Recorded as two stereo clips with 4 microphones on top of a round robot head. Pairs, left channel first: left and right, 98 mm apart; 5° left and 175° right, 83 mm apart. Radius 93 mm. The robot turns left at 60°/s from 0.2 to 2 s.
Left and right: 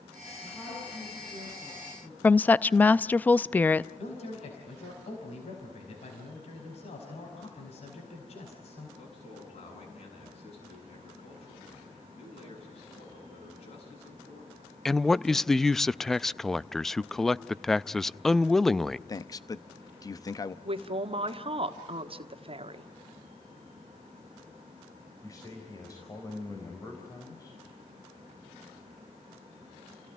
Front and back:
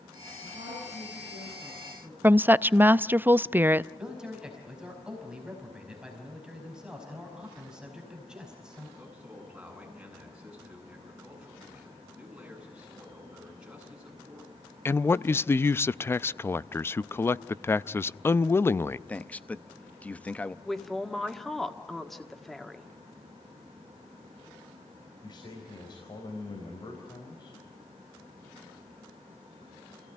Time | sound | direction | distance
0.4 | a woman speaking | 170° right | 9 m
2.2 | a woman speaking | 145° left | 0.5 m
4.0 | a man speaking | 105° left | 5 m
9.0 | a man speaking | 105° left | 9 m
14.8 | a man speaking | 5° left | 0.5 m
19.1 | a man speaking | 70° left | 1.0 m
20.6 | a man speaking | 85° right | 1.5 m
25.2 | a man speaking | 35° left | 4 m